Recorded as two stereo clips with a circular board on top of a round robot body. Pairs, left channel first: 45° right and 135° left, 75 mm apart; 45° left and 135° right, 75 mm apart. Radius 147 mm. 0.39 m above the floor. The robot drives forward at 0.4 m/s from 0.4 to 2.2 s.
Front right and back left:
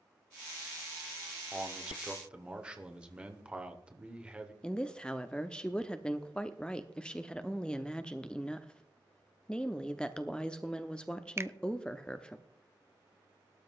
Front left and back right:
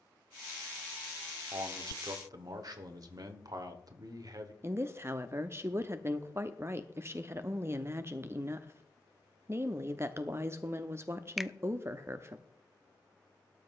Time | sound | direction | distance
1.5 | a man speaking | 145° right | 1.7 m
4.6 | a woman speaking | 115° right | 0.9 m
11.4 | a finger snap | 140° left | 0.7 m